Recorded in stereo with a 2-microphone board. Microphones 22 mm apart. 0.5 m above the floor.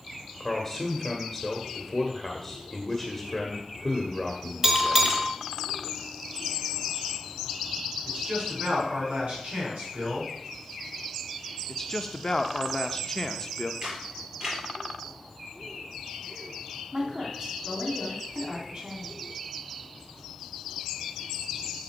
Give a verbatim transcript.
Carl soon found himself before the house in which his friend Höllenbraten was living. It's just about our last chance, Bill. It's just about our last chance, Bill. My clerks, Roland Young and Arthur Chang.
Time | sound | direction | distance
0.4 | a man speaking | 5° left (ahead or behind) | 1.6 m
4.6 | a bell | 20° right (ahead or behind) | 2.5 m
8.1 | a man speaking | 75° right (ahead or behind) | 6 m
11.7 | a man speaking | 20° left (ahead or behind) | 0.9 m
13.8 | a camera shutter | 45° right (ahead or behind) | 5.5 m
16.9 | a woman speaking | 40° right (ahead or behind) | 3.5 m